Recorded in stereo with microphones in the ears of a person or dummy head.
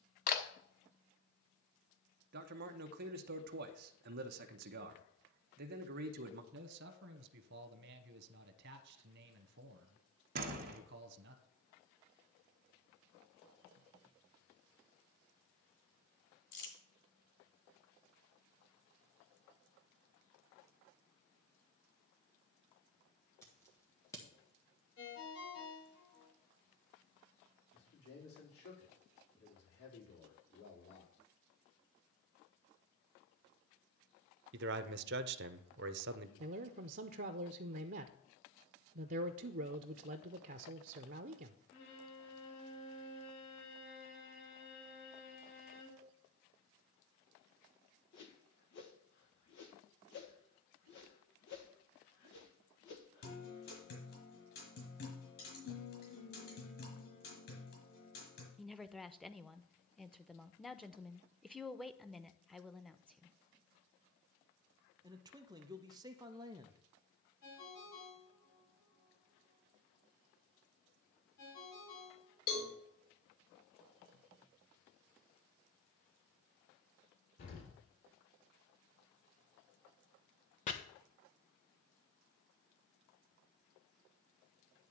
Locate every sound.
0.3 s a camera shutter: 50° left (ahead or behind), 1.3 m
2.3 s a man speaking: 55° right (ahead or behind), 0.9 m
6.5 s a man speaking: 60° right (ahead or behind), 1.0 m
10.3 s a door slam: 50° right (ahead or behind), 1.2 m
16.5 s crumpling: 55° left (ahead or behind), 2.5 m
23.4 s scissors: 15° left (ahead or behind), 1.4 m
25.0 s a ringtone: 70° left (ahead or behind), 4 m
27.7 s a man speaking: 80° left, 4 m
34.5 s a man speaking: 60° right (ahead or behind), 0.7 m
36.4 s a man speaking: 50° right (ahead or behind), 0.6 m
41.7 s a violin: 55° left (ahead or behind), 5 m
48.1 s a whoosh: 60° left (ahead or behind), 1.3 m
53.2 s a guitar: 55° left (ahead or behind), 4 m
58.6 s a woman speaking: centre (ahead or behind), 0.6 m
65.0 s a man speaking: 15° right (ahead or behind), 0.6 m
67.4 s a ringtone: 80° left, 5 m
72.5 s a cowbell: 65° left (ahead or behind), 5 m
77.4 s an explosion: 50° left (ahead or behind), 4 m
80.7 s chopping: 40° left (ahead or behind), 0.9 m